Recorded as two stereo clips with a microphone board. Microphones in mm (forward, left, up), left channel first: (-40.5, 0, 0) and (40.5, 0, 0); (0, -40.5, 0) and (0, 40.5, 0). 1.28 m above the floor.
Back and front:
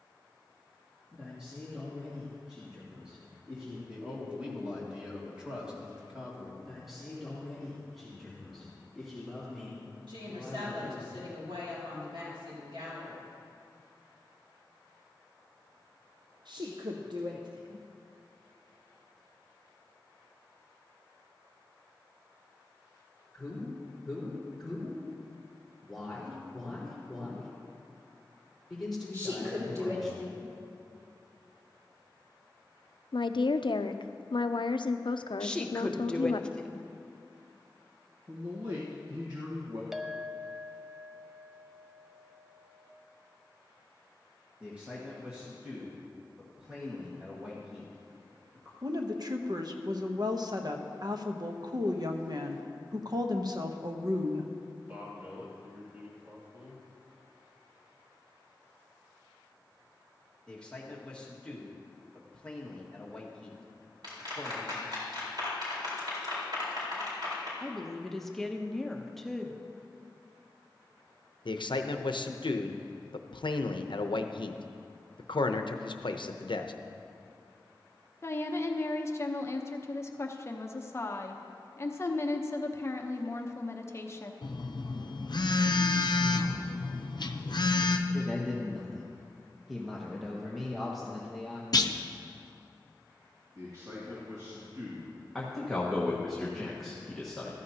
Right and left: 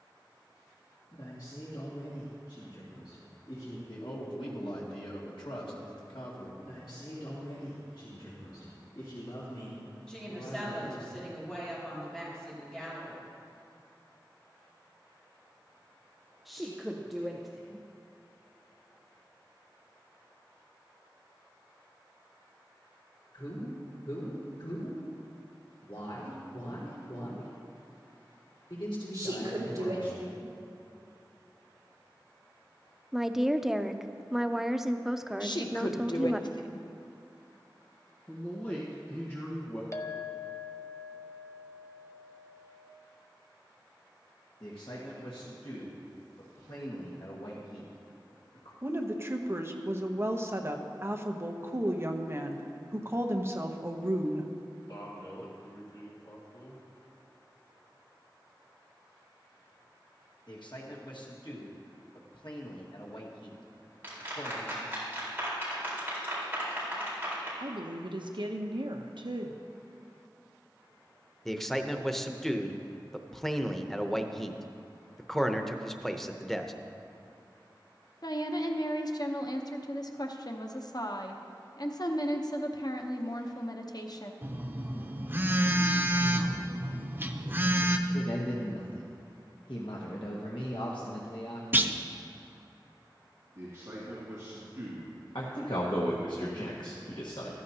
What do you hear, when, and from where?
1.1 s a man speaking: 80° right, 2.5 m
3.9 s a man speaking: 80° right, 2 m
6.6 s a man speaking: 90° right, 3 m
10.1 s a woman speaking: 10° right, 2.5 m
16.4 s a woman speaking: straight ahead, 0.7 m
23.3 s a man speaking: 95° right, 4 m
29.1 s a woman speaking: 45° left, 4.5 m
33.1 s a woman speaking: 175° left, 0.5 m
35.4 s a woman speaking: 105° right, 0.9 m
38.3 s a man speaking: 30° right, 1.3 m
39.9 s a clink: 85° right, 0.6 m
44.6 s a man speaking: 80° right, 1.6 m
48.8 s a woman speaking: 30° left, 0.9 m
54.9 s a man speaking: 70° right, 3 m
60.5 s a man speaking: 105° right, 1.8 m
64.0 s a clap: 25° left, 4 m
67.6 s a woman speaking: 90° left, 0.7 m
71.5 s a man speaking: 175° right, 0.7 m
78.2 s a woman speaking: 125° right, 0.9 m
84.4 s a phone buzzing: 155° left, 0.6 m
88.1 s a man speaking: 90° right, 1.1 m
91.7 s a clunk: 150° left, 0.6 m
93.5 s a man speaking: 40° left, 2.5 m
95.3 s a man speaking: 95° right, 1.4 m